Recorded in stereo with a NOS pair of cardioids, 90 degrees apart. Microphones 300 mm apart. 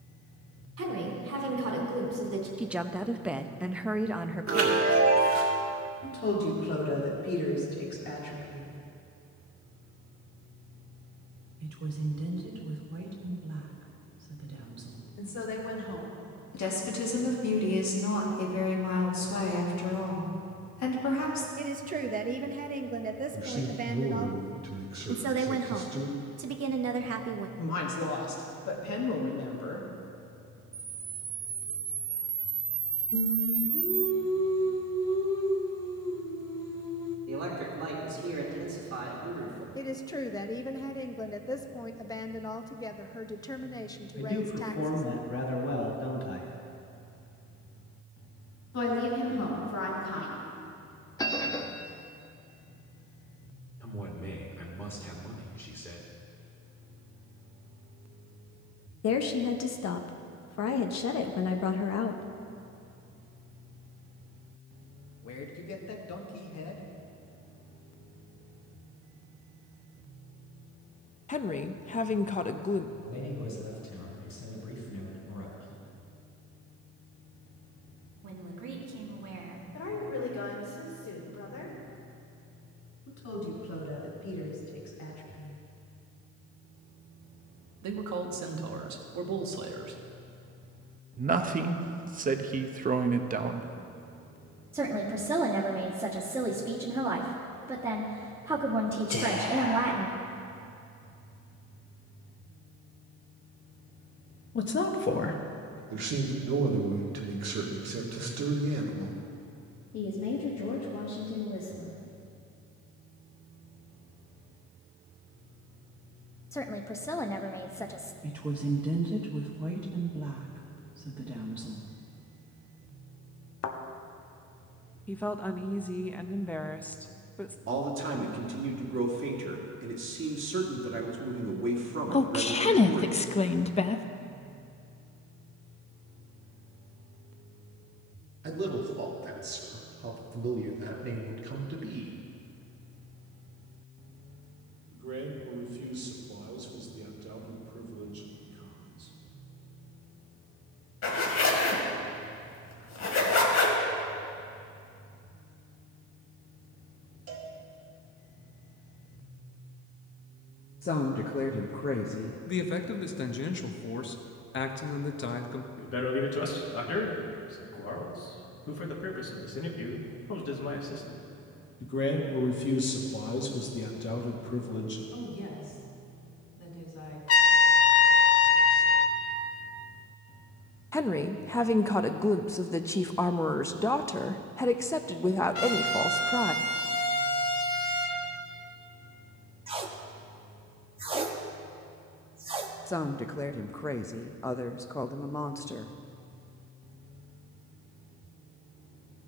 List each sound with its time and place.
0.8 s a woman speaking: 50° right, 3 m
2.6 s a woman speaking: 5° right, 0.6 m
4.5 s a chime: 45° right, 2 m
6.0 s a woman speaking: 50° left, 2.5 m
11.6 s a woman speaking: 60° right, 3 m
15.2 s a woman speaking: 65° left, 2 m
16.5 s a woman speaking: 65° left, 2 m
21.6 s a woman speaking: 30° right, 0.8 m
23.3 s a man speaking: 20° right, 1.8 m
25.1 s a woman speaking: 55° right, 1.0 m
27.6 s a woman speaking: 70° left, 1.5 m
30.7 s a camera shutter: 45° right, 0.7 m
33.1 s singing: 15° left, 1.6 m
37.3 s a man speaking: 60° right, 2.5 m
39.8 s a woman speaking: 10° left, 0.8 m
44.2 s a man speaking: 45° left, 2.5 m
48.7 s a woman speaking: 65° left, 3.5 m
51.2 s a bell: 10° left, 0.8 m
53.8 s a man speaking: 10° left, 1.7 m
59.0 s a woman speaking: 60° left, 0.8 m
65.2 s a man speaking: 60° left, 1.4 m
71.3 s a woman speaking: 25° left, 0.6 m
73.0 s a man speaking: 65° left, 3.5 m
78.2 s a woman speaking: 70° right, 2 m
79.7 s a woman speaking: 70° left, 3.5 m
83.1 s a woman speaking: 55° left, 3 m
87.8 s a man speaking: 70° right, 1.3 m
91.2 s a man speaking: 30° right, 0.8 m
94.7 s a woman speaking: 15° right, 1.6 m
99.1 s whispering: 60° left, 2.5 m
104.5 s a woman speaking: 40° left, 1.2 m
105.9 s a man speaking: 60° right, 2 m
109.9 s a woman speaking: 60° left, 1.3 m
116.5 s a woman speaking: 10° left, 0.9 m
118.2 s a woman speaking: 15° right, 1.3 m
123.6 s a thud: 60° left, 0.9 m
125.1 s a woman speaking: 5° left, 0.6 m
127.7 s a man speaking: 40° right, 1.9 m
132.1 s a woman speaking: 20° left, 0.6 m
138.4 s a man speaking: 35° right, 2.5 m
144.9 s a man speaking: 50° right, 2.5 m
151.0 s a zipper: 65° left, 1.9 m
157.3 s a cowbell: 55° right, 2 m
160.8 s a woman speaking: 30° left, 0.9 m
162.5 s a man speaking: 40° left, 0.9 m
165.8 s a man speaking: 50° left, 1.7 m
171.8 s a man speaking: 40° left, 1.4 m
175.1 s a woman speaking: 60° left, 3.5 m
177.3 s a trumpet: 50° left, 1.0 m
180.9 s a woman speaking: 10° left, 0.6 m
185.5 s a trumpet: 50° left, 1.7 m
189.7 s tape being pulled: 20° right, 0.9 m
192.9 s a woman speaking: 10° left, 0.6 m